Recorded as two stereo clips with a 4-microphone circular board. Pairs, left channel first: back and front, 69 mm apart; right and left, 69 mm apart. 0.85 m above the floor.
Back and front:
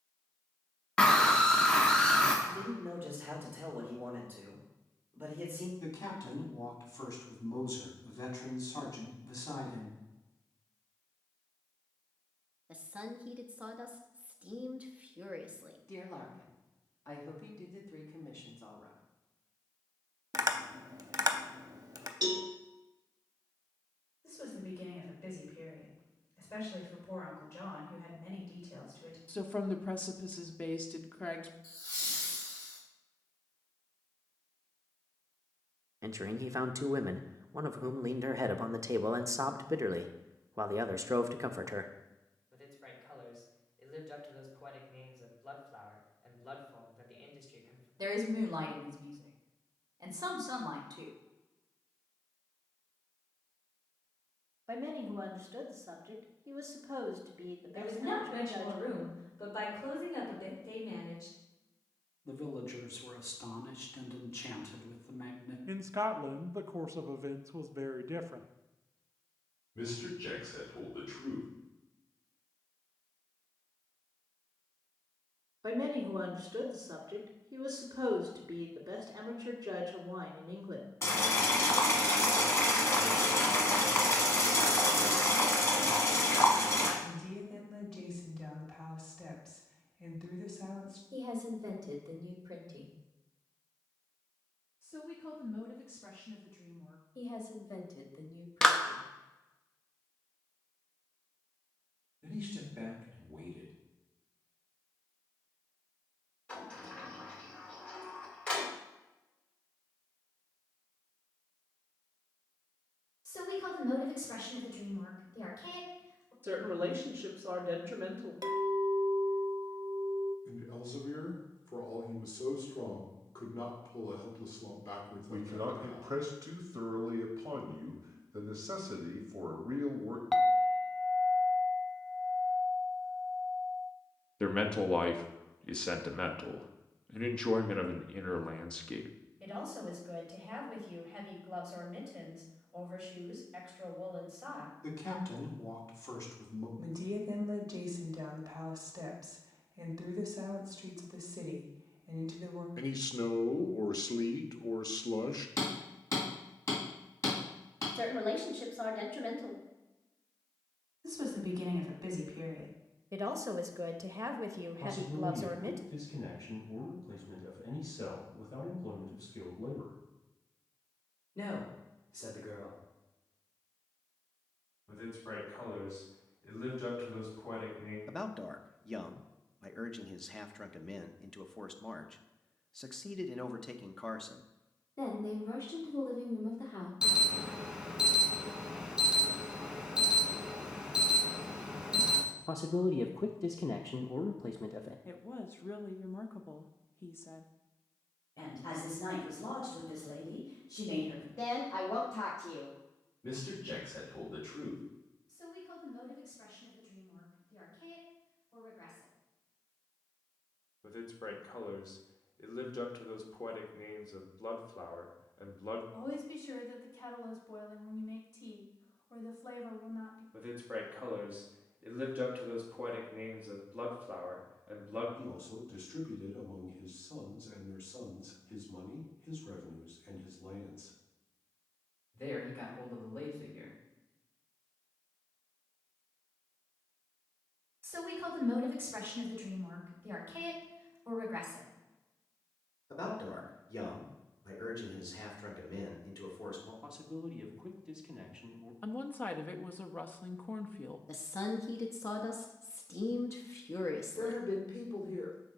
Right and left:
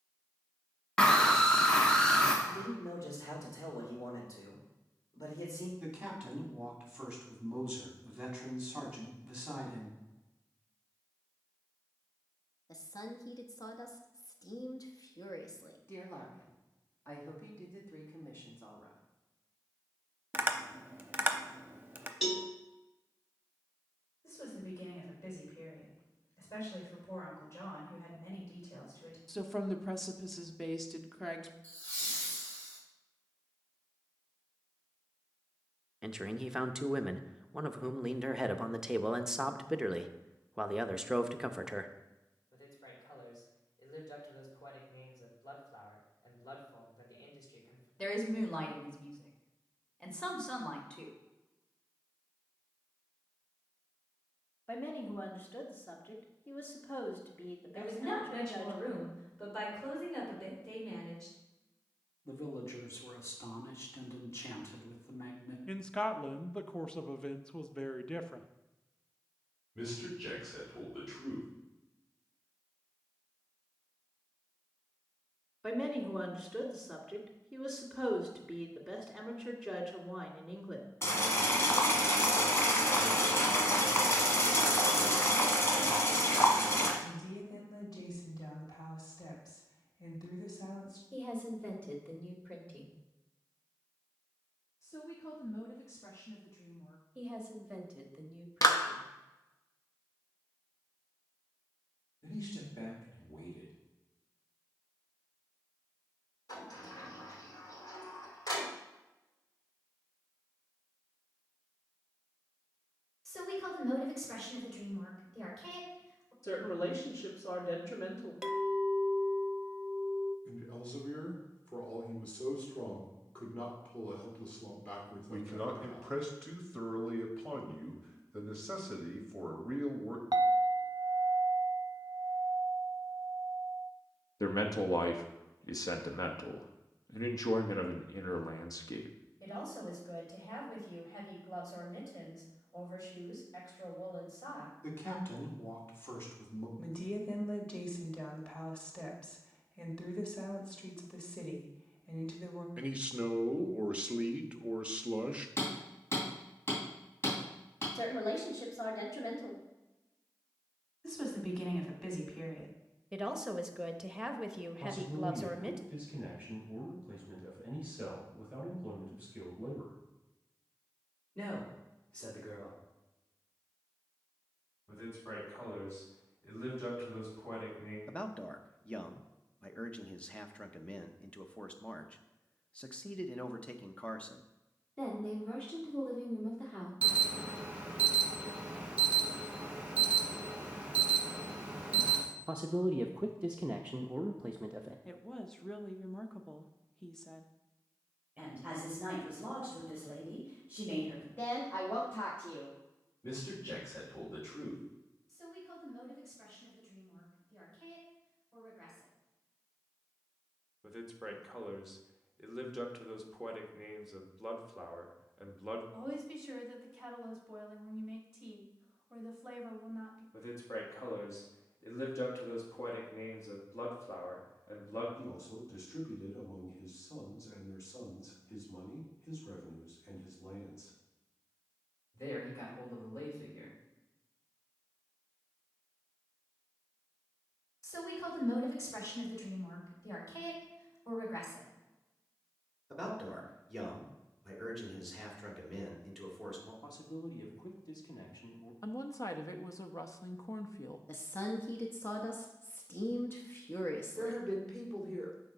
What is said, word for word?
He didn't know just how to tell when he wanted to, but he had seen. The captain walked first with Moser, a veteran sergeant, beside him. The sun-heated sawdust steamed furiously. Dear Larkin, I hope you did the three commissions all right. This was the beginning of a busy period, especially for poor Uncle John, who had many details to attend. So from the precipice's base did Craggs... Entering, he found two women, one of whom leaned her head upon the table and sobbed bitterly, while the other strove to comfort her. With its bright colors, it lived up to those poetic names of Bloodflower and Bloodfoam that the industry conf- There is moonlight in its music, and some sunlight, too. By many who understood the subject, he was supposed to be the best. There was not much more room, but by closing up a bit, they managed. The villagers were astonished and enchanted with the magnificence. In Scotland, the course of events was very different. Mister Jex had told the truth. By many who understood the subject, he was supposed to be the best amateur judge of wine in England. India led Jason down the palace steps, and through the silence, he has invented the new printing. So we call the mode of expression of the dream work. He has invented the new printing. Then he stepped back and waited. So we call the mode of expression of the dream work the archaic. Certain relationships are detrimental. And Elzevir, for all he was so strong, could not pull a helpless lump backwards. We cannot impress too thoroughly upon you the necessity for a real work. Their mental life is sentimental, an enjoyment of an inner landscape. It also is good to have with you heavy gloves or mittens, overshoes, extra woolen socks. The captain walked first with Mo. Medea then led Jason down the palace steps and through the silent streets of the city and into the work. Any snow or sleet or slush. Certain relationships are detrimental. This was the beginning of a busy period. It also is good to have with you heavy gloves or mittens. Disconnection or replacement of any cell without employment of skilled labor. No, said the girl. With its bright colors, it lived up to those poetic names. About dark, Young, by urging his half-drunken men into a forced march, succeeded in overtaking Carson. Then they rushed into the living room of the house. Possibility of quick disconnection or replacement of it. It was really remarkable, he said. And as this night was lodged with this lady, she made her. Then I won't talk to you. Mister Jex had told the truth. So we call the mode of expression of the dream work the archaic or regressive. With its bright colors, it lived up to those poetic names of Bloodflower and Blood. Always be sure that the kettle is boiling when you make tea, or the flavor will not be. With its bright colors, it lived up to those poetic names of Bloodflower and Blood. He also distributed among his sons and their sons his money, his revenues, and his lands. There he got hold of the lay figure. So we call the mode of expression of the dream work the archaic or regressive. About dark, Young, by urging his half-drunken men into a forced possibility of quick disconnection. Or on one side of it was a rustling cornfield. The sun-heated sawdust steamed furiously. There have been people here.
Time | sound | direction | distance
1.0 | a scream | 135° right | 0.8 m
2.5 | a man speaking | 65° right | 3 m
5.8 | a man speaking | 165° left | 2.5 m
12.7 | a woman speaking | 70° right | 1.0 m
15.9 | a woman speaking | 140° right | 1.7 m
20.3 | tapping | 30° left | 0.7 m
22.2 | a cowbell | 5° left | 1.1 m
24.2 | a woman speaking | 135° right | 3.5 m
29.3 | a woman speaking | 170° right | 0.7 m
31.6 | laughter | 155° right | 4 m
36.0 | a man speaking | 10° left | 0.5 m
42.5 | a man speaking | 95° right | 2.5 m
48.0 | a woman speaking | 15° right | 1.4 m
54.7 | a woman speaking | 35° right | 1.2 m
57.7 | a woman speaking | 170° right | 3.5 m
62.2 | a man speaking | 135° right | 1.7 m
65.7 | a man speaking | 15° right | 0.5 m
69.8 | a man speaking | straight behind | 2.5 m
75.6 | a woman speaking | straight ahead | 1.9 m
81.0 | boiling | 135° right | 1.6 m
87.0 | a woman speaking | 100° right | 3 m
91.1 | a woman speaking | 20° right | 1.6 m
94.8 | a woman speaking | 130° right | 1.3 m
97.2 | a woman speaking | 165° left | 1.4 m
98.6 | a clap | 100° right | 0.8 m
102.2 | a man speaking | 60° right | 2.5 m
106.5 | a sliding door | 110° right | 3 m
113.2 | a woman speaking | 175° right | 4 m
116.4 | a woman speaking | 60° right | 1.8 m
118.4 | a clink | 10° left | 0.7 m
120.5 | a man speaking | 160° right | 2.5 m
125.3 | a man speaking | straight ahead | 1.2 m
130.3 | a clink | 90° left | 0.5 m
134.4 | a man speaking | 105° right | 0.7 m
139.4 | a woman speaking | 80° right | 3 m
144.8 | a man speaking | 140° right | 1.9 m
146.8 | a woman speaking | 15° right | 1.6 m
152.8 | a man speaking | 160° left | 0.8 m
155.6 | hammering | 140° right | 3 m
157.9 | a woman speaking | 115° right | 2 m
161.0 | a woman speaking | 10° right | 2 m
163.1 | a woman speaking | 15° left | 0.8 m
164.8 | a man speaking | 165° left | 4 m
171.3 | a man speaking | 160° right | 2.5 m
174.9 | a man speaking | 145° right | 4 m
178.1 | a man speaking | 115° right | 0.5 m
185.0 | a woman speaking | 160° right | 2.5 m
187.0 | an alarm | 60° left | 1.3 m
192.5 | a man speaking | 160° left | 0.5 m
195.1 | a woman speaking | 165° right | 0.6 m
198.4 | a woman speaking | 160° left | 4 m
201.4 | a woman speaking | 150° right | 1.2 m
203.2 | a man speaking | 140° right | 3.5 m
205.3 | a woman speaking | 175° right | 4 m
210.8 | a man speaking | 175° left | 1.1 m
215.9 | a woman speaking | 170° left | 2 m
220.3 | a man speaking | 65° right | 1.6 m
225.2 | a man speaking | 130° right | 3 m
232.1 | a man speaking | 135° right | 3.5 m
237.8 | a woman speaking | 60° right | 3 m
242.9 | a man speaking | straight behind | 2.0 m
246.8 | a man speaking | 80° right | 1.3 m
248.8 | a woman speaking | 120° right | 0.7 m
251.1 | a woman speaking | 140° right | 0.8 m
254.2 | a woman speaking | 175° right | 2 m